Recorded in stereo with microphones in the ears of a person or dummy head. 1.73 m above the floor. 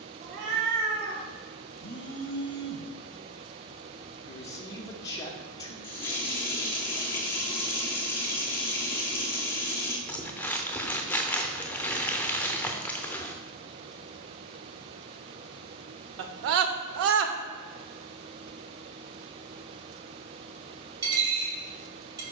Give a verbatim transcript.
Receive a check to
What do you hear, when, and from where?
0.2 s a cat meowing: 45° right (ahead or behind), 1.8 m
1.8 s a phone buzzing: 60° left (ahead or behind), 1.2 m
4.3 s a man speaking: 25° left (ahead or behind), 0.9 m
5.8 s a running tap: 20° left (ahead or behind), 0.7 m
10.1 s crumpling: 10° left (ahead or behind), 0.6 m
16.2 s a scream: 60° right (ahead or behind), 0.8 m
21.0 s a dropped coin: 25° right (ahead or behind), 3 m